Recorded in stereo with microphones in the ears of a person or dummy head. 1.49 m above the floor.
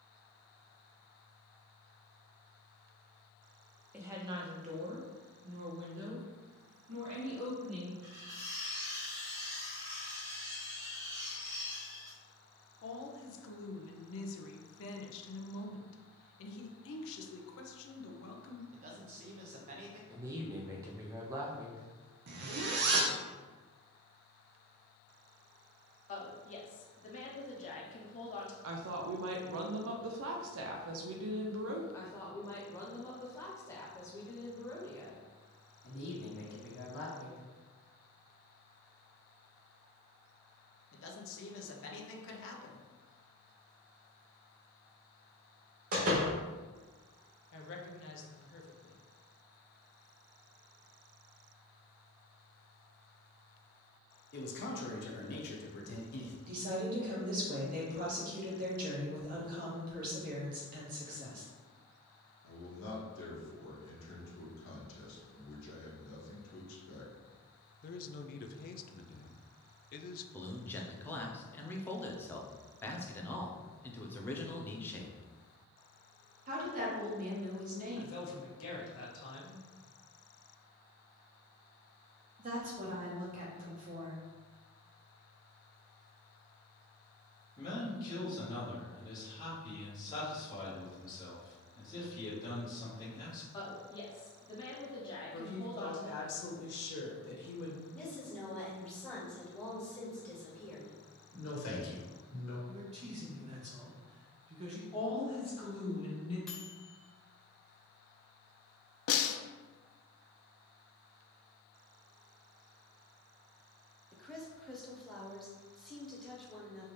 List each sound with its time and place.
3.9 s a woman speaking: 10° right (ahead or behind), 0.8 m; by 7.9 s 85° right, 2 m
8.0 s cutlery clinking: 15° right (ahead or behind), 0.7 m
12.8 s a woman speaking: 70° left (ahead or behind), 0.8 m
18.7 s a man speaking: 45° right (ahead or behind), 1.0 m
20.1 s a woman speaking: 20° right (ahead or behind), 0.9 m
22.3 s a zipper: 60° right (ahead or behind), 0.5 m
26.1 s a woman speaking: 40° left (ahead or behind), 0.8 m
28.6 s a woman speaking: 75° right (ahead or behind), 0.5 m
31.9 s a woman speaking: 15° left (ahead or behind), 1.0 m
35.8 s a woman speaking: 65° left (ahead or behind), 1.7 m
40.9 s a man speaking: 70° left (ahead or behind), 1.0 m
45.9 s a door slam: 45° right (ahead or behind), 1.0 m
47.5 s a woman speaking: 65° left (ahead or behind), 1.0 m
54.3 s a man speaking: 55° left (ahead or behind), 1.0 m
56.5 s a woman speaking: 50° right (ahead or behind), 1.7 m
62.4 s a man speaking: 70° left (ahead or behind), 1.2 m
67.8 s a man speaking: 45° left (ahead or behind), 0.5 m
70.3 s a man speaking: 15° left (ahead or behind), 0.7 m
76.5 s a woman speaking: 45° right (ahead or behind), 1.5 m
78.0 s a man speaking: 70° left (ahead or behind), 1.6 m
82.4 s a woman speaking: 40° right (ahead or behind), 1.1 m
87.6 s a man speaking: 20° left (ahead or behind), 1.7 m
93.5 s a woman speaking: 25° left (ahead or behind), 0.8 m
95.3 s a woman speaking: 55° left (ahead or behind), 1.2 m
97.9 s a woman speaking: 10° left (ahead or behind), 1.9 m
101.3 s a man speaking: 80° left, 1.6 m
102.7 s a man speaking: 30° right (ahead or behind), 0.8 m
104.9 s a woman speaking: 30° left (ahead or behind), 1.8 m
106.5 s a microwave: centre (ahead or behind), 0.6 m
109.1 s a snare drum: 75° left (ahead or behind), 0.5 m
114.1 s a woman speaking: centre (ahead or behind), 1.0 m